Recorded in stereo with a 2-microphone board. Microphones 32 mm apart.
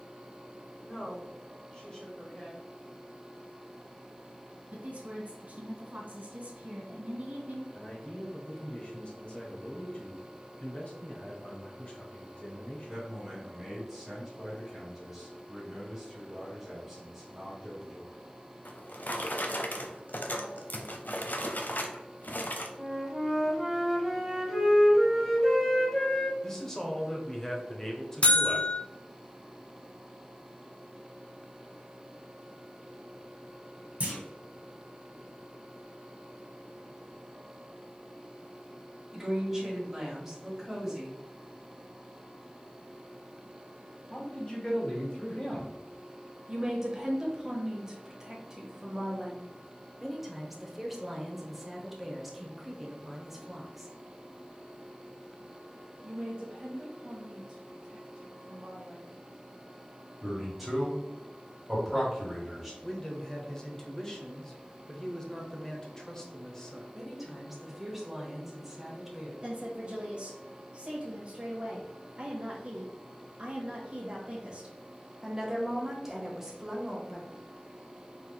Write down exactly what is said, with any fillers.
No, she shook her head. With these words, the king of the foxes disappeared, and in the evening, an idea of the conditions inside a lowly tube could best be had by microscopic examination. At that moment, a maid sent by the countess, who had noticed her daughter's absence, knocked at the door. This is all that we have been able to collect. Green shaded lamps look cozy. How did you get a lead through him? You may depend upon me to protect you from Marlen. Many times the fierce lions and savage bears came creeping upon his flocks. You may depend upon me to protect you from Marlen. thirty-two. A procurator's. Wyndham had his intuitions, but he was not the man to trust them as such. Many times the fierce lions and savage bears. Then said Virgilius, say to him straight away, I am not he. I am not he thou thinkest. Another moment, and it was flung open.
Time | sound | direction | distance
0.8 | a woman speaking | 25° left (ahead or behind) | 1.4 m
4.7 | a woman speaking | 50° right (ahead or behind) | 2 m
7.7 | a man speaking | 35° left (ahead or behind) | 1.4 m
12.9 | a man speaking | 10° right (ahead or behind) | 1.9 m
18.6 | a drawer | 65° left (ahead or behind) | 0.6 m
22.8 | a flute | centre (ahead or behind) | 1.5 m
26.4 | a man speaking | 15° left (ahead or behind) | 0.9 m
28.2 | a buzzer | 40° left (ahead or behind) | 0.8 m
34.0 | a clunk | 50° right (ahead or behind) | 1.7 m
39.1 | a woman speaking | 10° right (ahead or behind) | 2 m
44.1 | a man speaking | 30° left (ahead or behind) | 1.9 m
46.5 | a woman speaking | 20° right (ahead or behind) | 1.3 m
50.0 | a woman speaking | 5° right (ahead or behind) | 0.9 m
56.0 | a woman speaking | 20° right (ahead or behind) | 1.2 m
60.2 | a man speaking | 5° right (ahead or behind) | 1.4 m
62.8 | a man speaking | 20° left (ahead or behind) | 0.8 m
66.9 | a woman speaking | 10° right (ahead or behind) | 1.3 m
69.4 | a woman speaking | 30° right (ahead or behind) | 1.3 m
75.2 | a woman speaking | 15° right (ahead or behind) | 1.4 m